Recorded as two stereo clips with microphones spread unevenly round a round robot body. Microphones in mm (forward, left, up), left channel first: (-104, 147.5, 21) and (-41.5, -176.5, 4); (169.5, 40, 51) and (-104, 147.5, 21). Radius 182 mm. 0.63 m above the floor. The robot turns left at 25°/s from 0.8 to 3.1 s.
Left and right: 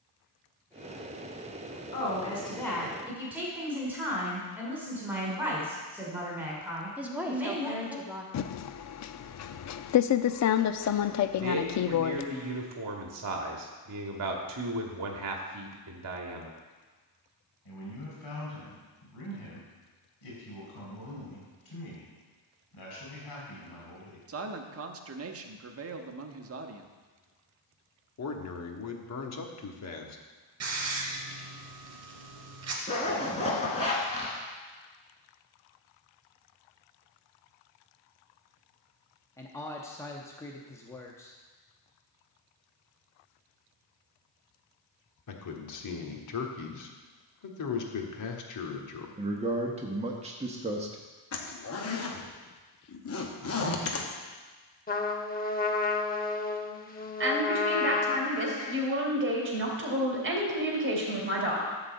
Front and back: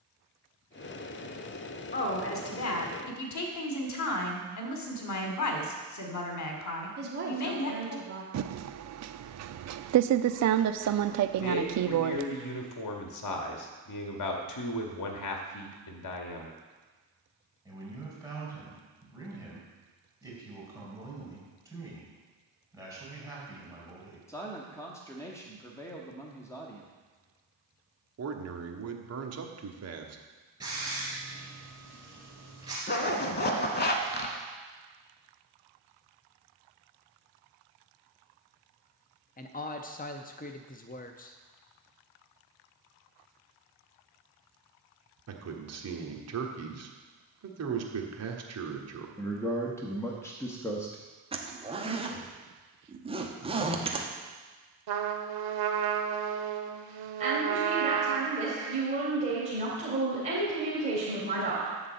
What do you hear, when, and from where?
1.9 s a woman speaking: 35° left, 1.7 m; by 8.0 s 5° left, 1.7 m
7.0 s a woman speaking: 160° right, 1.6 m
8.3 s typing on a keyboard: 140° left, 0.5 m
11.4 s a man speaking: 45° right, 1.0 m
17.6 s a man speaking: 80° left, 4.5 m
24.3 s a man speaking: 105° right, 1.0 m
28.2 s a man speaking: 135° left, 1.3 m
30.6 s a hiss: 120° right, 2 m
32.9 s a zipper: 30° left, 1.1 m
39.4 s a man speaking: 20° left, 0.7 m
45.3 s a man speaking: 130° left, 1.4 m
49.2 s a man speaking: 105° right, 0.8 m
51.3 s a zipper: 105° left, 1.1 m
54.9 s a trumpet: 165° left, 0.8 m
57.2 s a woman speaking: 130° right, 3 m